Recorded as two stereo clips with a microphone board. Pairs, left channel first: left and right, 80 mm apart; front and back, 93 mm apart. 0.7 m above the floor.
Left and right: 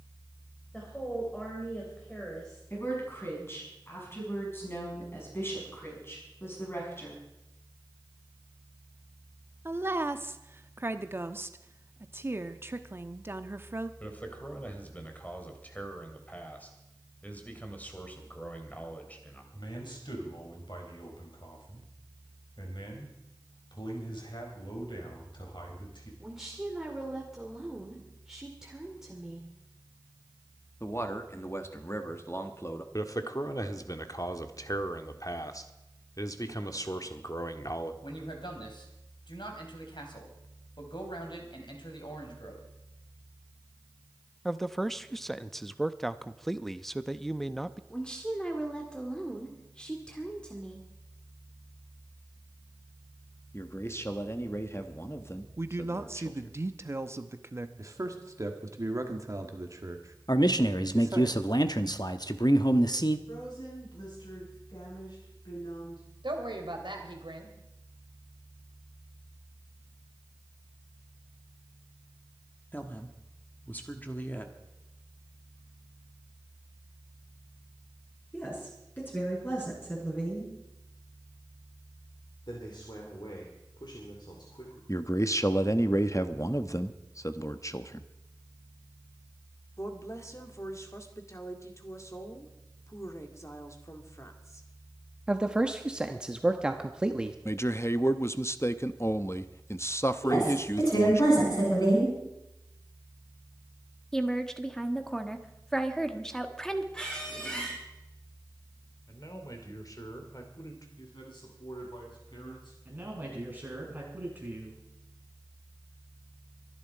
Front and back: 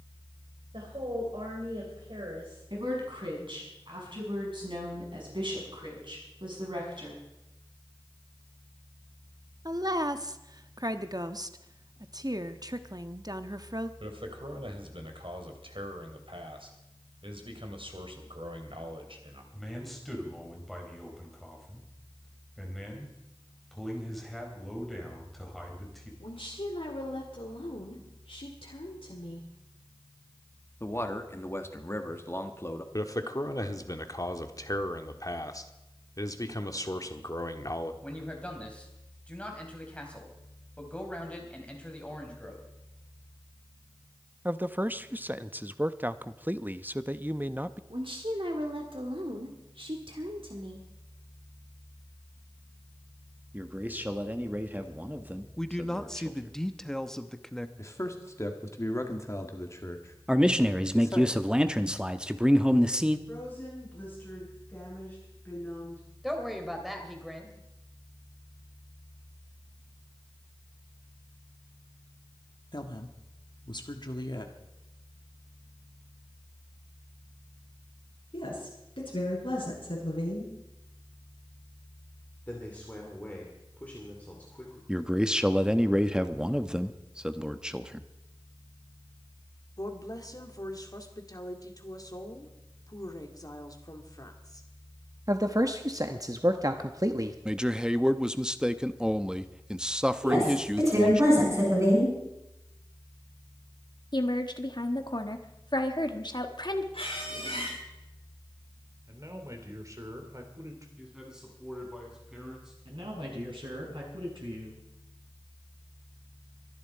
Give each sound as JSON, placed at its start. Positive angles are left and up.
{"t": 0.7, "sound": "a woman speaking", "azimuth_deg": 170, "distance_m": 4.0}
{"t": 2.7, "sound": "a woman speaking", "azimuth_deg": 150, "distance_m": 6.0}
{"t": 9.7, "sound": "a woman speaking", "azimuth_deg": -145, "distance_m": 0.9}
{"t": 14.0, "sound": "a man speaking", "azimuth_deg": 160, "distance_m": 2.5}
{"t": 19.5, "sound": "a man speaking", "azimuth_deg": 90, "distance_m": 4.5}
{"t": 26.2, "sound": "a woman speaking", "azimuth_deg": -5, "distance_m": 2.0}
{"t": 30.8, "sound": "a man speaking", "azimuth_deg": 50, "distance_m": 1.5}
{"t": 32.9, "sound": "a man speaking", "azimuth_deg": 50, "distance_m": 1.3}
{"t": 38.0, "sound": "a man speaking", "azimuth_deg": 75, "distance_m": 3.5}
{"t": 44.5, "sound": "a man speaking", "azimuth_deg": 170, "distance_m": 0.5}
{"t": 47.9, "sound": "a woman speaking", "azimuth_deg": 170, "distance_m": 1.7}
{"t": 53.5, "sound": "a man speaking", "azimuth_deg": 120, "distance_m": 1.3}
{"t": 55.6, "sound": "a man speaking", "azimuth_deg": -80, "distance_m": 0.8}
{"t": 57.8, "sound": "a man speaking", "azimuth_deg": -50, "distance_m": 1.8}
{"t": 60.3, "sound": "a man speaking", "azimuth_deg": 100, "distance_m": 1.0}
{"t": 63.3, "sound": "a woman speaking", "azimuth_deg": 70, "distance_m": 8.5}
{"t": 66.2, "sound": "a woman speaking", "azimuth_deg": -90, "distance_m": 2.5}
{"t": 72.7, "sound": "a woman speaking", "azimuth_deg": 25, "distance_m": 1.4}
{"t": 78.3, "sound": "a woman speaking", "azimuth_deg": 25, "distance_m": 7.5}
{"t": 82.5, "sound": "a man speaking", "azimuth_deg": 75, "distance_m": 2.5}
{"t": 84.9, "sound": "a man speaking", "azimuth_deg": 100, "distance_m": 0.9}
{"t": 89.8, "sound": "a woman speaking", "azimuth_deg": 45, "distance_m": 2.0}
{"t": 95.3, "sound": "a man speaking", "azimuth_deg": -160, "distance_m": 0.8}
{"t": 97.5, "sound": "a man speaking", "azimuth_deg": 105, "distance_m": 0.7}
{"t": 100.2, "sound": "a woman speaking", "azimuth_deg": 125, "distance_m": 7.0}
{"t": 104.1, "sound": "a woman speaking", "azimuth_deg": 10, "distance_m": 1.4}
{"t": 106.9, "sound": "a squeak", "azimuth_deg": 15, "distance_m": 8.0}
{"t": 109.1, "sound": "a man speaking", "azimuth_deg": 130, "distance_m": 3.0}
{"t": 111.0, "sound": "a man speaking", "azimuth_deg": 95, "distance_m": 6.5}
{"t": 112.8, "sound": "a man speaking", "azimuth_deg": -155, "distance_m": 6.0}